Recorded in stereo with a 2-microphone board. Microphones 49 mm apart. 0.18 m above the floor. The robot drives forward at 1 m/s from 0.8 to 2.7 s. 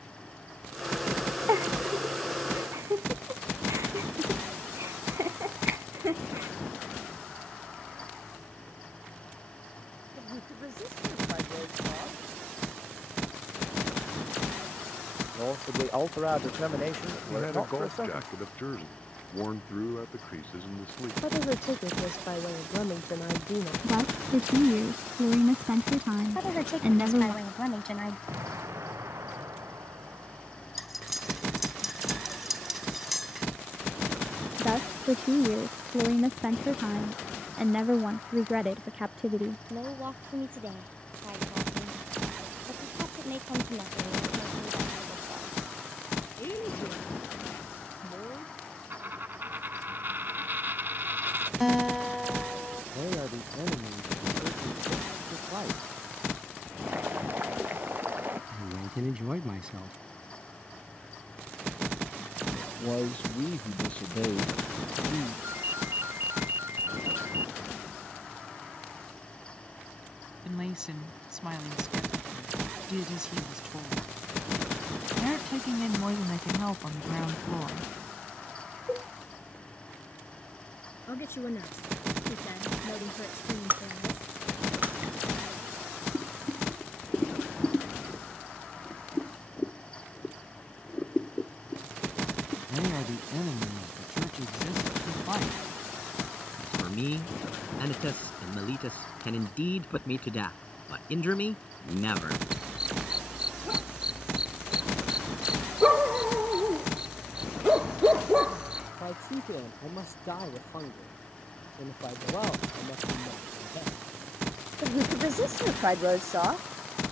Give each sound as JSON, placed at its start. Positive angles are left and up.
{"t": 1.5, "sound": "a giggle", "side_deg": -70}
{"t": 5.7, "sound": "a finger snap", "side_deg": -30}
{"t": 10.2, "sound": "a woman speaking", "side_deg": -60}
{"t": 15.3, "sound": "a man speaking", "side_deg": -5}
{"t": 17.3, "sound": "a man speaking", "side_deg": 30}
{"t": 21.2, "sound": "a woman speaking", "side_deg": 60}
{"t": 23.8, "sound": "a woman speaking", "side_deg": -30}
{"t": 26.4, "sound": "a woman speaking", "side_deg": 15}
{"t": 28.3, "sound": "an explosion", "side_deg": -75}
{"t": 30.8, "sound": "cutlery clinking", "side_deg": -5}
{"t": 34.6, "sound": "a woman speaking", "side_deg": -15}
{"t": 39.7, "sound": "a woman speaking", "side_deg": -45}
{"t": 46.4, "sound": "a woman speaking", "side_deg": 55}
{"t": 48.9, "sound": "a dropped coin", "side_deg": -50}
{"t": 51.6, "sound": "a guitar", "side_deg": -5}
{"t": 52.9, "sound": "a man speaking", "side_deg": -80}
{"t": 56.8, "sound": "boiling", "side_deg": -45}
{"t": 58.5, "sound": "a man speaking", "side_deg": -20}
{"t": 62.5, "sound": "a man speaking", "side_deg": 30}
{"t": 65.4, "sound": "a ringtone", "side_deg": -60}
{"t": 70.5, "sound": "a woman speaking", "side_deg": -15}
{"t": 75.2, "sound": "a woman speaking", "side_deg": 0}
{"t": 78.9, "sound": "a cowbell", "side_deg": 5}
{"t": 81.1, "sound": "a woman speaking", "side_deg": 60}
{"t": 83.7, "sound": "breaking glass", "side_deg": -40}
{"t": 86.1, "sound": "boiling", "side_deg": 15}
{"t": 92.7, "sound": "a man speaking", "side_deg": -10}
{"t": 96.6, "sound": "a man speaking", "side_deg": 30}
{"t": 102.5, "sound": "a dog barking", "side_deg": -20}
{"t": 109.0, "sound": "a man speaking", "side_deg": 75}
{"t": 114.8, "sound": "a woman speaking", "side_deg": -80}